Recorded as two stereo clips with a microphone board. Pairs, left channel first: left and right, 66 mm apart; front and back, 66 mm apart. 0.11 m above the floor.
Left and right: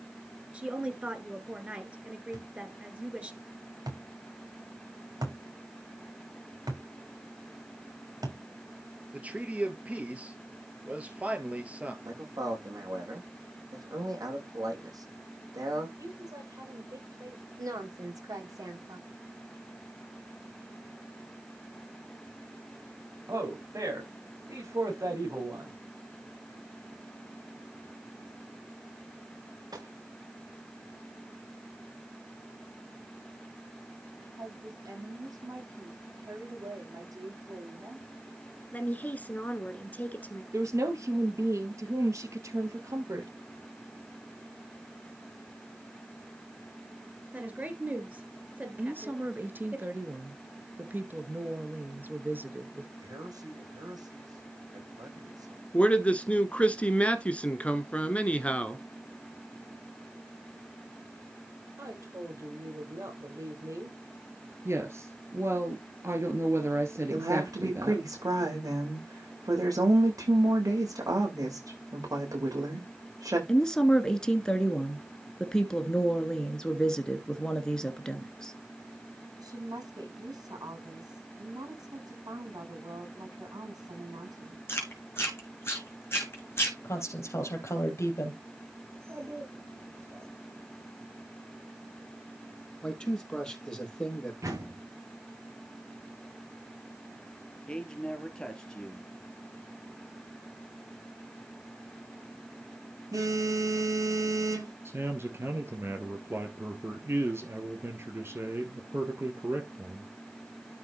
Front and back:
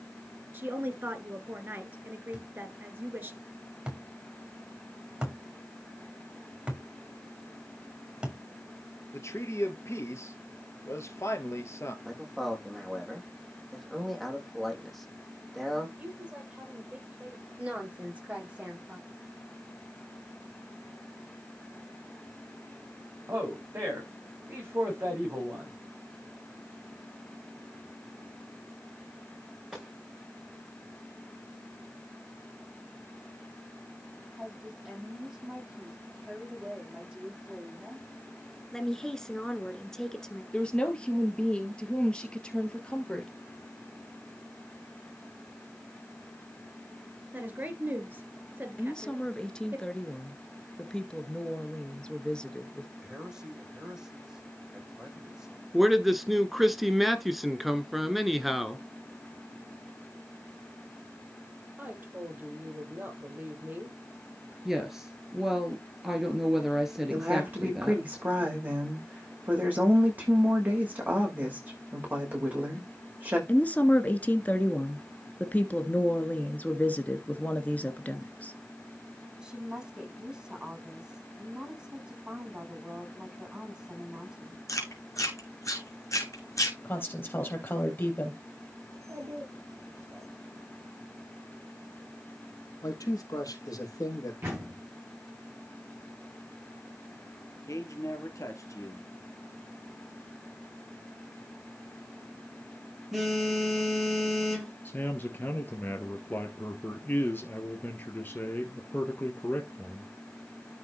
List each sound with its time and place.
0.5 s a woman speaking: 145° right, 1.5 m
2.3 s a thud: 105° right, 7.5 m
9.1 s a man speaking: 25° right, 2.5 m
12.1 s a man speaking: 90° right, 4 m
16.0 s a woman speaking: 110° right, 8 m
17.6 s a woman speaking: 110° right, 4.5 m
23.3 s a man speaking: 125° right, 5.5 m
29.7 s a gunshot: 100° right, 4 m
34.4 s a woman speaking: 100° right, 5.5 m
38.7 s a woman speaking: 70° left, 1.3 m
40.5 s a woman speaking: 70° right, 2.5 m
47.3 s a woman speaking: 135° right, 2 m
48.8 s a woman speaking: 65° right, 1.3 m
53.0 s a man speaking: 100° right, 6 m
55.7 s a man speaking: 95° left, 1.1 m
61.8 s a woman speaking: 120° right, 4 m
64.7 s a woman speaking: 95° right, 1.5 m
67.1 s a woman speaking: 115° right, 7 m
73.5 s a woman speaking: 25° left, 1.1 m
79.4 s a woman speaking: 105° right, 7 m
84.7 s chewing: 35° left, 3 m
86.8 s a woman speaking: 55° left, 3 m
88.9 s a child speaking: 135° right, 3.5 m
92.8 s a man speaking: 15° left, 4 m
94.4 s a door slam: 125° right, 6.5 m
97.7 s a man speaking: 15° left, 2.5 m
103.1 s a phone buzzing: 95° right, 3.5 m
104.8 s a man speaking: 50° right, 1.7 m